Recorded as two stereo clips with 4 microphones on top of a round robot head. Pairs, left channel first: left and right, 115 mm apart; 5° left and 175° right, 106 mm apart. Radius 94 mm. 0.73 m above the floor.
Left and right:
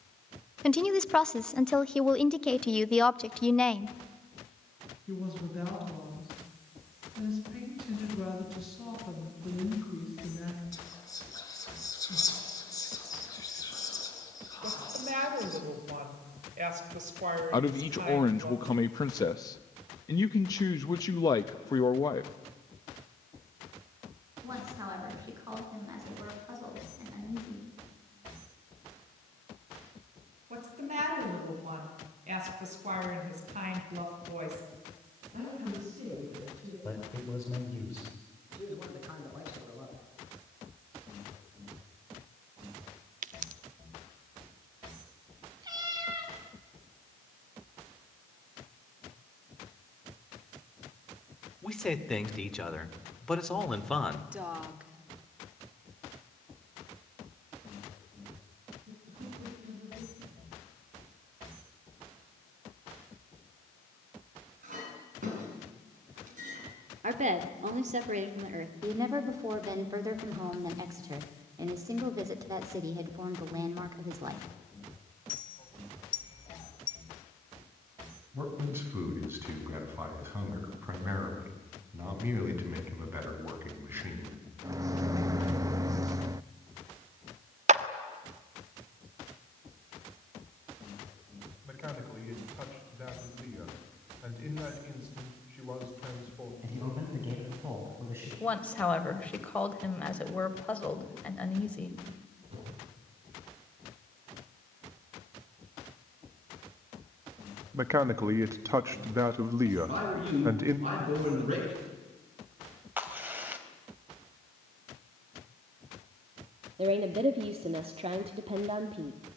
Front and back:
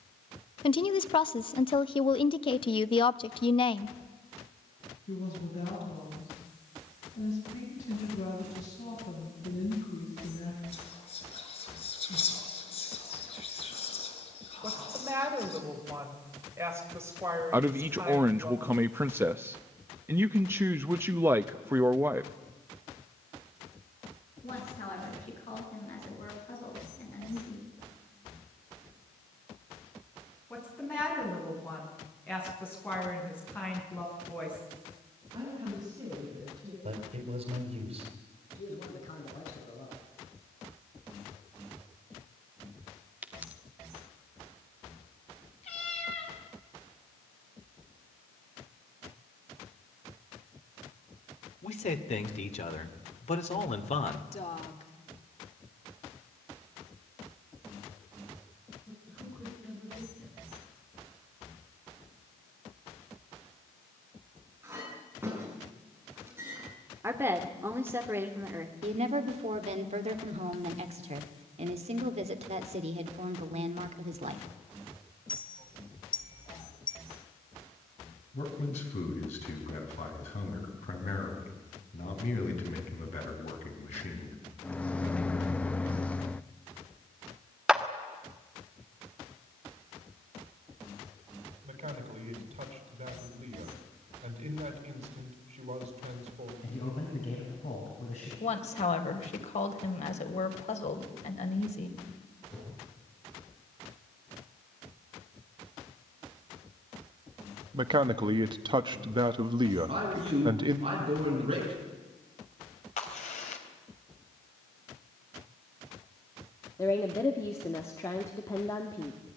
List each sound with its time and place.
0.6 s a woman speaking: 10° left, 0.8 m
5.1 s a woman speaking: 5° right, 9 m
10.7 s whispering: 30° left, 7.5 m
14.6 s a woman speaking: 105° right, 3.5 m
17.5 s a man speaking: 130° left, 0.7 m
24.4 s a woman speaking: 30° right, 8 m
30.5 s a woman speaking: 70° right, 6.5 m
35.3 s a woman speaking: 115° right, 7 m
36.8 s a man speaking: straight behind, 4 m
38.5 s a man speaking: 15° right, 7.5 m
43.2 s a pop: 95° right, 0.7 m
45.6 s a cat meowing: 35° right, 4.5 m
51.6 s a man speaking: 5° left, 2 m
54.3 s a woman speaking: 10° right, 2.5 m
58.9 s a man speaking: 70° right, 9 m
64.6 s a clink: 100° right, 6.5 m
67.0 s a woman speaking: 105° right, 2 m
68.8 s a woman speaking: 155° right, 2 m
75.3 s a clink: 40° left, 3.5 m
78.3 s a man speaking: 20° right, 5.5 m
84.6 s a microwave: 60° right, 0.6 m
87.7 s a clap: 90° right, 1.4 m
91.6 s a man speaking: 175° right, 4.5 m
96.6 s a man speaking: 20° right, 5 m
98.4 s a woman speaking: 10° left, 3 m
102.5 s a whoosh: 50° right, 9 m
107.7 s a man speaking: 150° right, 1.0 m
109.8 s a man speaking: 130° right, 8 m
113.0 s a crack: 15° right, 3 m
116.8 s a woman speaking: 60° right, 1.4 m